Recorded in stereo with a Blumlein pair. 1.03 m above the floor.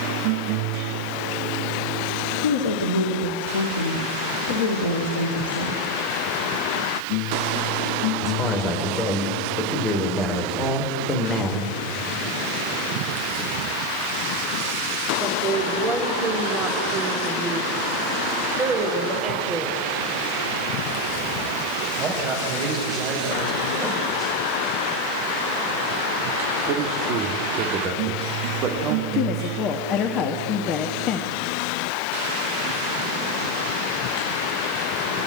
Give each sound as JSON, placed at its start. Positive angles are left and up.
{"t": 2.4, "sound": "a woman speaking", "azimuth_deg": 65, "distance_m": 2.0}
{"t": 8.2, "sound": "a man speaking", "azimuth_deg": 20, "distance_m": 4.5}
{"t": 15.2, "sound": "a woman speaking", "azimuth_deg": -30, "distance_m": 4.0}
{"t": 22.0, "sound": "a man speaking", "azimuth_deg": -25, "distance_m": 5.0}
{"t": 26.7, "sound": "a man speaking", "azimuth_deg": -35, "distance_m": 2.0}
{"t": 29.1, "sound": "a woman speaking", "azimuth_deg": 35, "distance_m": 1.6}